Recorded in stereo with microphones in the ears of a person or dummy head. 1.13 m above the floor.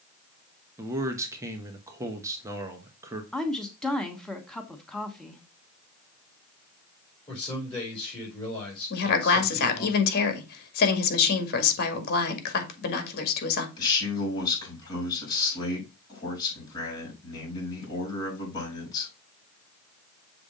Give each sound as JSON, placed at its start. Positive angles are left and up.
{"t": 0.8, "sound": "a man speaking", "side_deg": -15, "distance_m": 1.0}
{"t": 3.3, "sound": "a woman speaking", "side_deg": 0, "distance_m": 1.2}
{"t": 7.3, "sound": "a man speaking", "side_deg": 25, "distance_m": 4.5}
{"t": 8.9, "sound": "a woman speaking", "side_deg": 60, "distance_m": 2.0}
{"t": 13.8, "sound": "a man speaking", "side_deg": 25, "distance_m": 5.0}